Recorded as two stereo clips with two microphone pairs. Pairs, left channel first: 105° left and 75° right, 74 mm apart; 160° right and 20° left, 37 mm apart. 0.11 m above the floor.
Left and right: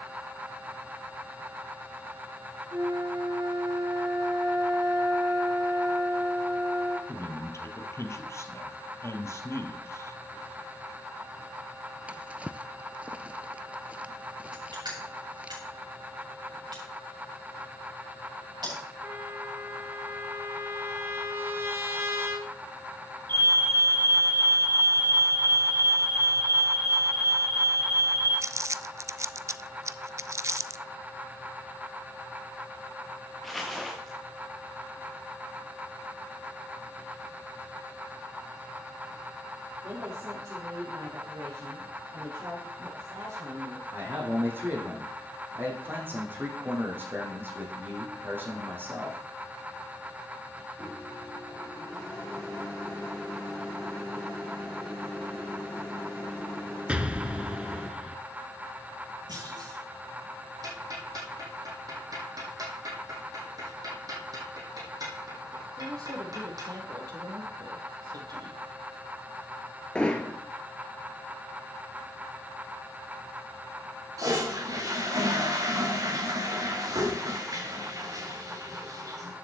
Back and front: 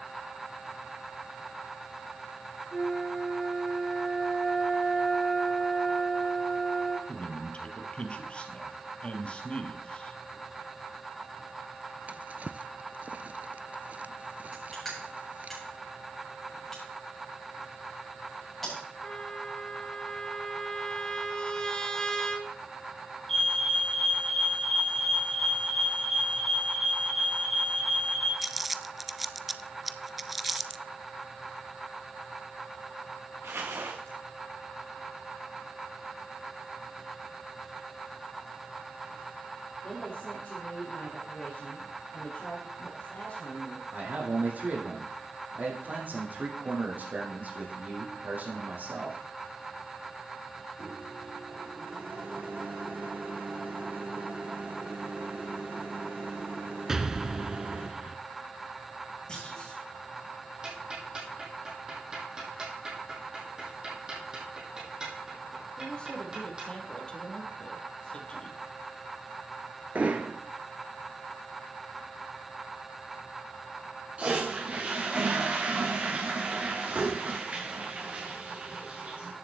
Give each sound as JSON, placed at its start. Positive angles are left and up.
{"t": 2.7, "sound": "a flute", "azimuth_deg": -70, "distance_m": 2.0}
{"t": 7.1, "sound": "a man speaking", "azimuth_deg": 145, "distance_m": 2.0}
{"t": 12.1, "sound": "a drawer", "azimuth_deg": -5, "distance_m": 0.5}
{"t": 14.5, "sound": "crushing", "azimuth_deg": -75, "distance_m": 9.0}
{"t": 19.0, "sound": "a trumpet", "azimuth_deg": -105, "distance_m": 1.5}
{"t": 23.3, "sound": "a fire alarm", "azimuth_deg": -85, "distance_m": 6.0}
{"t": 28.4, "sound": "crumpling", "azimuth_deg": -60, "distance_m": 0.5}
{"t": 33.4, "sound": "crumpling", "azimuth_deg": 15, "distance_m": 2.0}
{"t": 39.8, "sound": "a woman speaking", "azimuth_deg": -110, "distance_m": 5.0}
{"t": 43.9, "sound": "a man speaking", "azimuth_deg": -15, "distance_m": 5.0}
{"t": 50.8, "sound": "a microwave", "azimuth_deg": 30, "distance_m": 6.0}
{"t": 56.9, "sound": "an explosion", "azimuth_deg": -30, "distance_m": 0.8}
{"t": 59.3, "sound": "a clunk", "azimuth_deg": -95, "distance_m": 8.5}
{"t": 60.6, "sound": "ticking", "azimuth_deg": -45, "distance_m": 5.0}
{"t": 65.8, "sound": "a woman speaking", "azimuth_deg": -95, "distance_m": 3.5}
{"t": 70.0, "sound": "hammering", "azimuth_deg": 35, "distance_m": 1.8}
{"t": 74.2, "sound": "a toilet flushing", "azimuth_deg": -35, "distance_m": 4.0}